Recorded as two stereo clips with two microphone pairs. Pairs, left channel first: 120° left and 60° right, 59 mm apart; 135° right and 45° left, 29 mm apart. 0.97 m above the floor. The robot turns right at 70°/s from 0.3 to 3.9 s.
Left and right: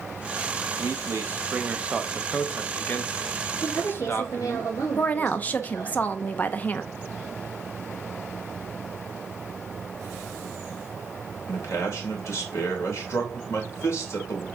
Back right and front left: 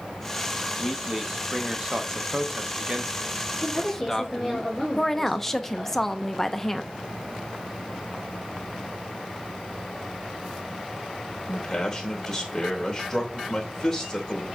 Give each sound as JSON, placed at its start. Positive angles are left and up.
{"t": 0.8, "sound": "a man speaking", "azimuth_deg": -65, "distance_m": 0.9}
{"t": 3.6, "sound": "a woman speaking", "azimuth_deg": 120, "distance_m": 2.5}
{"t": 5.0, "sound": "a woman speaking", "azimuth_deg": 155, "distance_m": 0.5}
{"t": 11.5, "sound": "a man speaking", "azimuth_deg": 150, "distance_m": 2.5}